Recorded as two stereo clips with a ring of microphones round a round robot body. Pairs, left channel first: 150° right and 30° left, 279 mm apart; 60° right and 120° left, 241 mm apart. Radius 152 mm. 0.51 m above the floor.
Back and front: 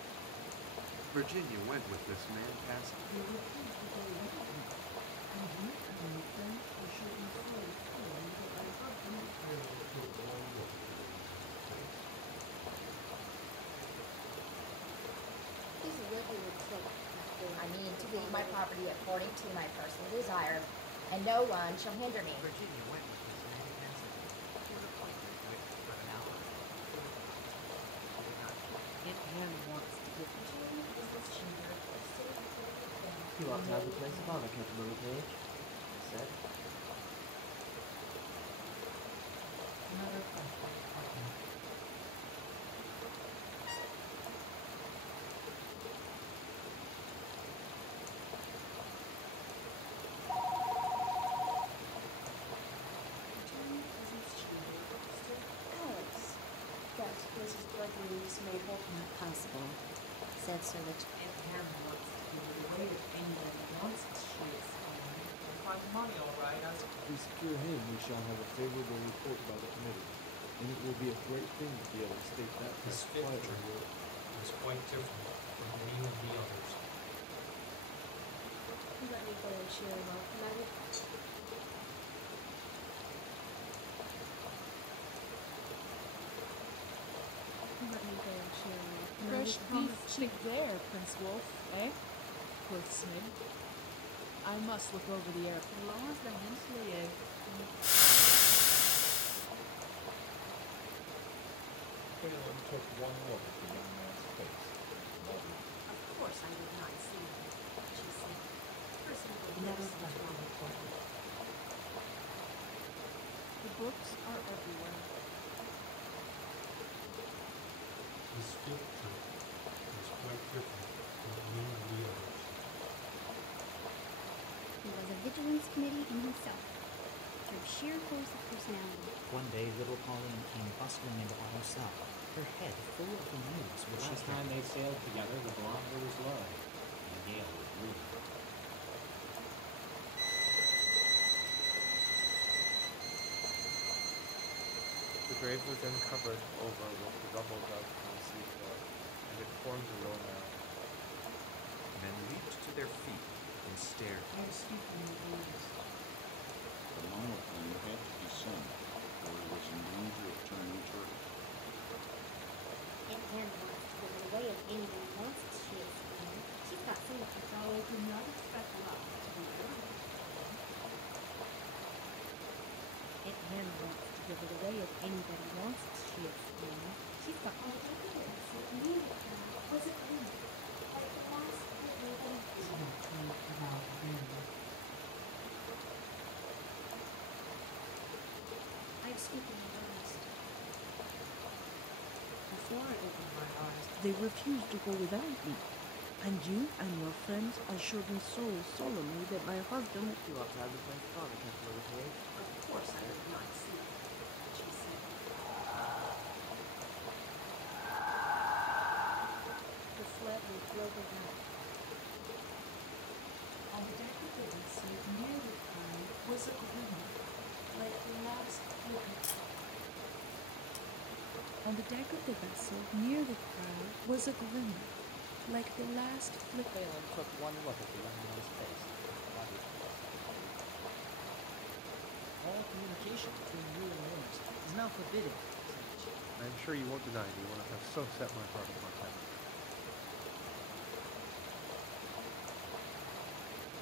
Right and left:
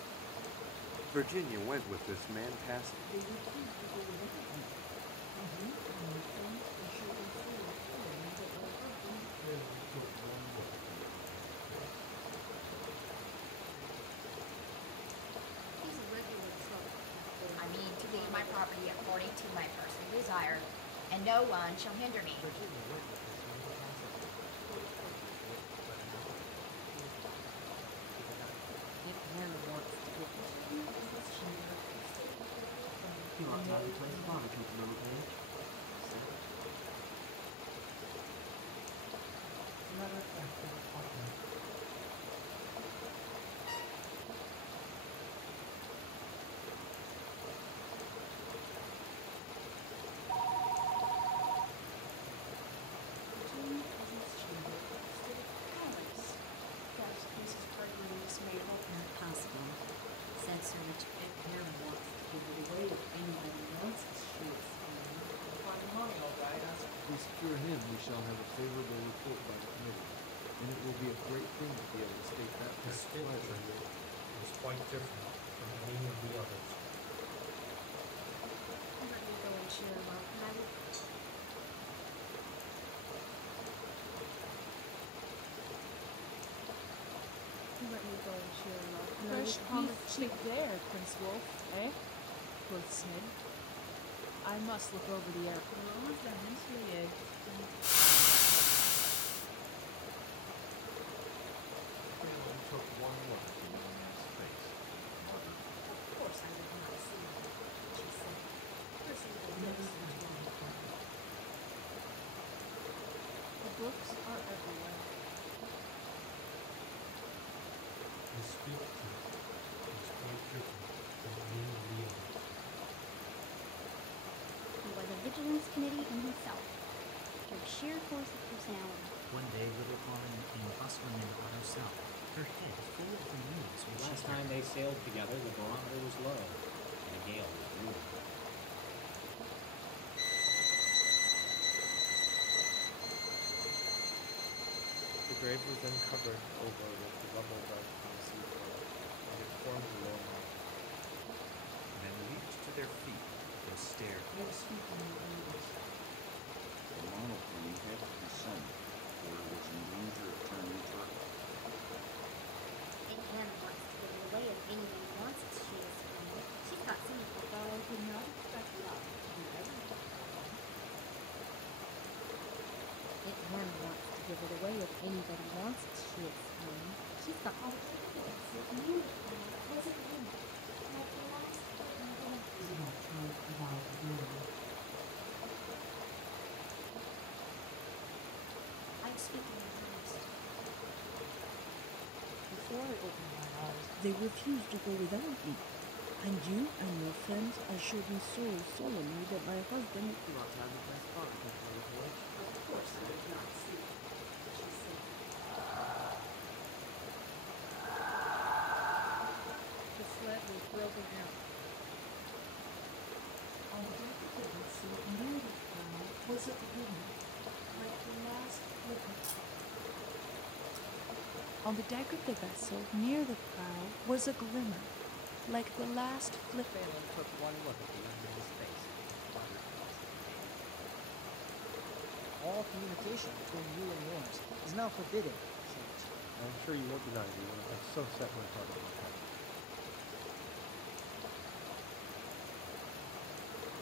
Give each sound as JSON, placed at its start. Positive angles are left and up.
{"t": 1.1, "sound": "a man speaking", "azimuth_deg": 40, "distance_m": 1.1}
{"t": 3.0, "sound": "a woman speaking", "azimuth_deg": -125, "distance_m": 2.5}
{"t": 9.4, "sound": "a man speaking", "azimuth_deg": 180, "distance_m": 6.0}
{"t": 15.8, "sound": "a woman speaking", "azimuth_deg": 105, "distance_m": 2.0}
{"t": 17.6, "sound": "a woman speaking", "azimuth_deg": -70, "distance_m": 2.5}
{"t": 22.4, "sound": "a man speaking", "azimuth_deg": -130, "distance_m": 1.7}
{"t": 29.0, "sound": "a woman speaking", "azimuth_deg": 170, "distance_m": 1.2}
{"t": 30.4, "sound": "a woman speaking", "azimuth_deg": -105, "distance_m": 4.0}
{"t": 33.4, "sound": "a man speaking", "azimuth_deg": 125, "distance_m": 2.0}
{"t": 39.8, "sound": "a woman speaking", "azimuth_deg": -160, "distance_m": 4.0}
{"t": 43.7, "sound": "a trumpet", "azimuth_deg": -135, "distance_m": 5.5}
{"t": 50.1, "sound": "a phone ringing", "azimuth_deg": 115, "distance_m": 1.0}
{"t": 53.4, "sound": "a woman speaking", "azimuth_deg": -145, "distance_m": 10.0}
{"t": 55.7, "sound": "a woman speaking", "azimuth_deg": -70, "distance_m": 3.0}
{"t": 58.9, "sound": "a woman speaking", "azimuth_deg": 135, "distance_m": 1.2}
{"t": 61.2, "sound": "a woman speaking", "azimuth_deg": 180, "distance_m": 5.0}
{"t": 65.4, "sound": "a woman speaking", "azimuth_deg": -125, "distance_m": 4.0}
{"t": 67.0, "sound": "a man speaking", "azimuth_deg": -90, "distance_m": 1.2}
{"t": 72.8, "sound": "a man speaking", "azimuth_deg": -160, "distance_m": 3.0}
{"t": 79.0, "sound": "a woman speaking", "azimuth_deg": -80, "distance_m": 2.0}
{"t": 80.9, "sound": "a cowbell", "azimuth_deg": -150, "distance_m": 8.0}
{"t": 87.8, "sound": "a woman speaking", "azimuth_deg": -140, "distance_m": 1.1}
{"t": 89.3, "sound": "a woman speaking", "azimuth_deg": -105, "distance_m": 0.7}
{"t": 95.7, "sound": "a woman speaking", "azimuth_deg": -55, "distance_m": 1.8}
{"t": 97.8, "sound": "frying", "azimuth_deg": -100, "distance_m": 0.9}
{"t": 102.2, "sound": "a man speaking", "azimuth_deg": -85, "distance_m": 2.5}
{"t": 105.9, "sound": "a woman speaking", "azimuth_deg": -120, "distance_m": 2.5}
{"t": 109.5, "sound": "a woman speaking", "azimuth_deg": 125, "distance_m": 2.0}
{"t": 113.6, "sound": "a woman speaking", "azimuth_deg": 165, "distance_m": 0.7}
{"t": 118.3, "sound": "a man speaking", "azimuth_deg": -170, "distance_m": 9.5}
{"t": 124.8, "sound": "a woman speaking", "azimuth_deg": -145, "distance_m": 0.7}
{"t": 129.3, "sound": "a man speaking", "azimuth_deg": 145, "distance_m": 1.3}
{"t": 133.9, "sound": "a man speaking", "azimuth_deg": -25, "distance_m": 1.5}
{"t": 140.2, "sound": "a violin", "azimuth_deg": -50, "distance_m": 1.5}
{"t": 143.0, "sound": "a violin", "azimuth_deg": 15, "distance_m": 0.6}
{"t": 145.3, "sound": "a man speaking", "azimuth_deg": -55, "distance_m": 0.9}
{"t": 151.9, "sound": "a man speaking", "azimuth_deg": 165, "distance_m": 1.7}
{"t": 154.3, "sound": "a woman speaking", "azimuth_deg": -175, "distance_m": 8.5}
{"t": 156.9, "sound": "a man speaking", "azimuth_deg": 175, "distance_m": 1.2}
{"t": 163.1, "sound": "a woman speaking", "azimuth_deg": 95, "distance_m": 2.0}
{"t": 167.3, "sound": "a woman speaking", "azimuth_deg": -145, "distance_m": 1.7}
{"t": 173.2, "sound": "a woman speaking", "azimuth_deg": -5, "distance_m": 0.8}
{"t": 177.6, "sound": "a woman speaking", "azimuth_deg": -165, "distance_m": 5.5}
{"t": 182.5, "sound": "a woman speaking", "azimuth_deg": -155, "distance_m": 6.0}
{"t": 189.0, "sound": "a woman speaking", "azimuth_deg": -95, "distance_m": 3.0}
{"t": 192.5, "sound": "a woman speaking", "azimuth_deg": -165, "distance_m": 1.5}
{"t": 194.0, "sound": "a woman speaking", "azimuth_deg": 115, "distance_m": 0.7}
{"t": 200.3, "sound": "a man speaking", "azimuth_deg": -70, "distance_m": 1.1}
{"t": 202.4, "sound": "a woman speaking", "azimuth_deg": 180, "distance_m": 5.5}
{"t": 205.3, "sound": "breathing", "azimuth_deg": -160, "distance_m": 6.0}
{"t": 210.0, "sound": "a woman speaking", "azimuth_deg": -35, "distance_m": 1.0}
{"t": 213.7, "sound": "a woman speaking", "azimuth_deg": -170, "distance_m": 4.5}
{"t": 219.2, "sound": "a camera shutter", "azimuth_deg": -165, "distance_m": 3.5}
{"t": 221.7, "sound": "a woman speaking", "azimuth_deg": 25, "distance_m": 0.8}
{"t": 226.7, "sound": "a man speaking", "azimuth_deg": -85, "distance_m": 0.9}
{"t": 232.4, "sound": "a man speaking", "azimuth_deg": 45, "distance_m": 1.0}
{"t": 236.4, "sound": "a man speaking", "azimuth_deg": -65, "distance_m": 0.7}